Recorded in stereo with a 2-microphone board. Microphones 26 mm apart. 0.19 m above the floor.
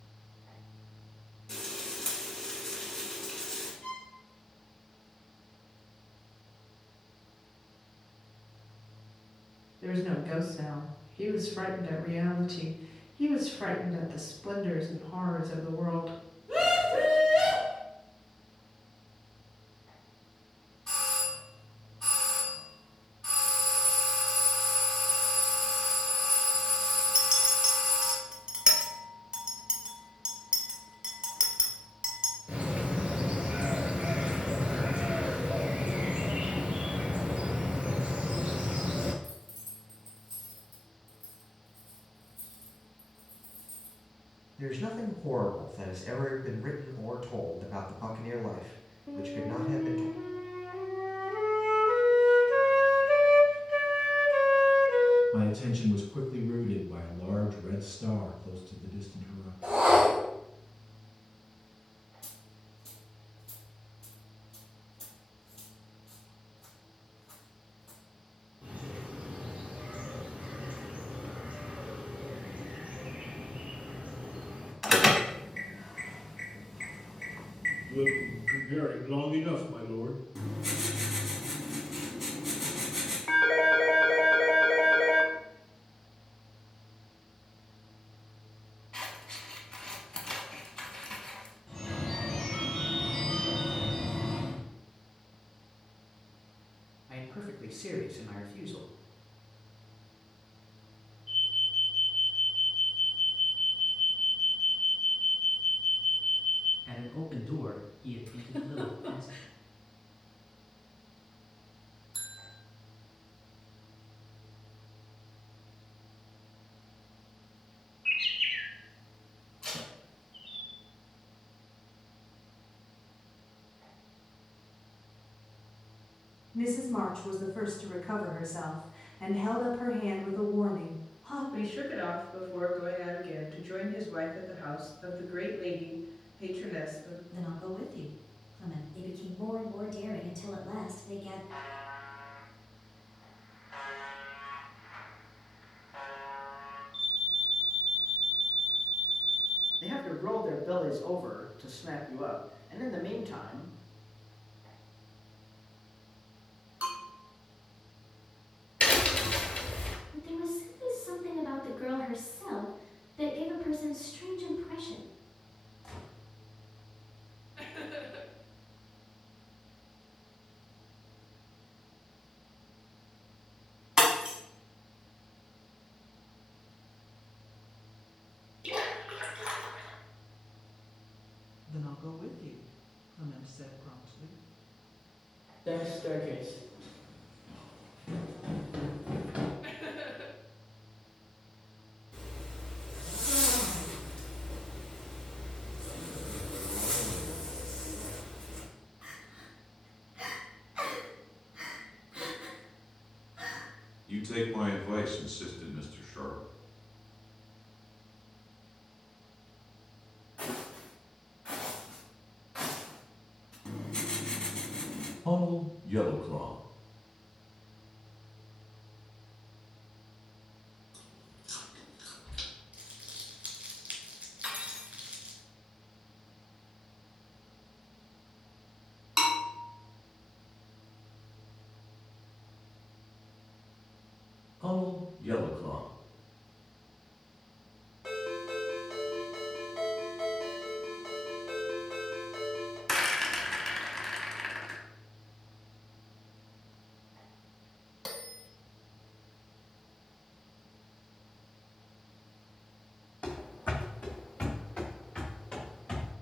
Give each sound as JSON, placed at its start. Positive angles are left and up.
{"t": 1.5, "sound": "frying", "side_deg": 25, "distance_m": 1.4}
{"t": 3.8, "sound": "a violin", "side_deg": 85, "distance_m": 0.9}
{"t": 9.8, "sound": "a woman speaking", "side_deg": -15, "distance_m": 1.0}
{"t": 16.5, "sound": "a scream", "side_deg": -25, "distance_m": 1.9}
{"t": 20.9, "sound": "a doorbell", "side_deg": 20, "distance_m": 2.0}
{"t": 27.1, "sound": "a clink", "side_deg": -35, "distance_m": 0.8}
{"t": 32.5, "sound": "a bird", "side_deg": -75, "distance_m": 0.6}
{"t": 39.2, "sound": "keys jangling", "side_deg": 0, "distance_m": 1.7}
{"t": 44.6, "sound": "a man speaking", "side_deg": -10, "distance_m": 1.0}
{"t": 49.1, "sound": "a flute", "side_deg": -30, "distance_m": 0.6}
{"t": 55.3, "sound": "a man speaking", "side_deg": -10, "distance_m": 1.2}
{"t": 59.6, "sound": "a whoosh", "side_deg": -50, "distance_m": 1.8}
{"t": 62.2, "sound": "a dropped coin", "side_deg": 25, "distance_m": 2.0}
{"t": 68.6, "sound": "a bird", "side_deg": -70, "distance_m": 0.8}
{"t": 74.8, "sound": "an alarm", "side_deg": -5, "distance_m": 1.0}
{"t": 77.8, "sound": "a man speaking", "side_deg": -15, "distance_m": 2.0}
{"t": 80.3, "sound": "writing", "side_deg": -5, "distance_m": 1.1}
{"t": 83.3, "sound": "a phone ringing", "side_deg": 30, "distance_m": 0.7}
{"t": 88.9, "sound": "scissors", "side_deg": 35, "distance_m": 0.7}
{"t": 91.7, "sound": "a phone ringing", "side_deg": 25, "distance_m": 0.6}
{"t": 97.1, "sound": "a man speaking", "side_deg": -5, "distance_m": 1.3}
{"t": 101.3, "sound": "an alarm", "side_deg": -10, "distance_m": 1.0}
{"t": 106.8, "sound": "a man speaking", "side_deg": 30, "distance_m": 1.9}
{"t": 108.3, "sound": "a giggle", "side_deg": 55, "distance_m": 0.7}
{"t": 112.1, "sound": "a bell", "side_deg": -10, "distance_m": 0.9}
{"t": 118.0, "sound": "a bird", "side_deg": 10, "distance_m": 1.0}
{"t": 119.6, "sound": "tape being pulled", "side_deg": 30, "distance_m": 0.8}
{"t": 126.5, "sound": "a woman speaking", "side_deg": 25, "distance_m": 1.0}
{"t": 131.5, "sound": "a woman speaking", "side_deg": 25, "distance_m": 1.8}
{"t": 137.3, "sound": "a woman speaking", "side_deg": 5, "distance_m": 1.5}
{"t": 138.9, "sound": "a woman speaking", "side_deg": 25, "distance_m": 1.6}
{"t": 141.5, "sound": "a buzzer", "side_deg": 15, "distance_m": 1.1}
{"t": 146.9, "sound": "an alarm", "side_deg": 0, "distance_m": 0.9}
{"t": 149.8, "sound": "a man speaking", "side_deg": -5, "distance_m": 1.1}
{"t": 156.8, "sound": "a bell", "side_deg": -60, "distance_m": 1.3}
{"t": 158.8, "sound": "a crack", "side_deg": 60, "distance_m": 1.0}
{"t": 160.1, "sound": "a woman speaking", "side_deg": 35, "distance_m": 1.9}
{"t": 165.8, "sound": "a gunshot", "side_deg": 25, "distance_m": 1.6}
{"t": 167.6, "sound": "laughter", "side_deg": 15, "distance_m": 1.0}
{"t": 174.0, "sound": "breaking glass", "side_deg": -25, "distance_m": 1.0}
{"t": 178.6, "sound": "a splash", "side_deg": -45, "distance_m": 0.9}
{"t": 181.7, "sound": "a woman speaking", "side_deg": -55, "distance_m": 2.0}
{"t": 185.7, "sound": "footsteps", "side_deg": 20, "distance_m": 1.8}
{"t": 189.6, "sound": "laughter", "side_deg": 35, "distance_m": 1.5}
{"t": 192.1, "sound": "a zipper", "side_deg": 45, "distance_m": 1.8}
{"t": 199.0, "sound": "crying", "side_deg": -50, "distance_m": 1.5}
{"t": 204.1, "sound": "a man speaking", "side_deg": 30, "distance_m": 1.6}
{"t": 210.4, "sound": "footsteps", "side_deg": 80, "distance_m": 0.9}
{"t": 213.7, "sound": "writing", "side_deg": 40, "distance_m": 0.5}
{"t": 215.2, "sound": "a man speaking", "side_deg": -20, "distance_m": 1.2}
{"t": 220.9, "sound": "chewing", "side_deg": 15, "distance_m": 1.8}
{"t": 222.7, "sound": "crumpling", "side_deg": -70, "distance_m": 0.9}
{"t": 224.4, "sound": "cutlery clinking", "side_deg": -65, "distance_m": 1.7}
{"t": 229.2, "sound": "a bell", "side_deg": -15, "distance_m": 1.1}
{"t": 234.6, "sound": "a man speaking", "side_deg": 30, "distance_m": 1.9}
{"t": 238.0, "sound": "a ringtone", "side_deg": -15, "distance_m": 1.2}
{"t": 242.9, "sound": "a rattle", "side_deg": 20, "distance_m": 0.7}
{"t": 248.1, "sound": "a bell", "side_deg": 5, "distance_m": 0.7}
{"t": 253.2, "sound": "running footsteps", "side_deg": 70, "distance_m": 0.7}